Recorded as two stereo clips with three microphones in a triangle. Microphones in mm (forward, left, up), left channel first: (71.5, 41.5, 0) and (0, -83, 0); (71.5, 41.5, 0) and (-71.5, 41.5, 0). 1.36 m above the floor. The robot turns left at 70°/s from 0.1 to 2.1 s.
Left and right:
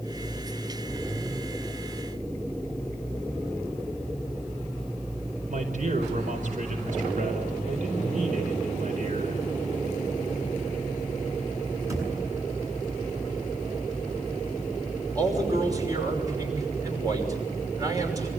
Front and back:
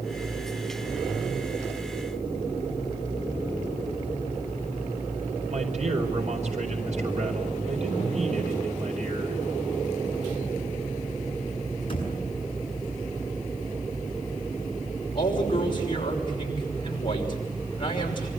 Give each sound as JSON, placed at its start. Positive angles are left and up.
{"t": 5.5, "sound": "a man speaking", "azimuth_deg": -145, "distance_m": 4.5}
{"t": 11.9, "sound": "a thud", "azimuth_deg": -50, "distance_m": 7.5}
{"t": 15.2, "sound": "a man speaking", "azimuth_deg": -55, "distance_m": 5.5}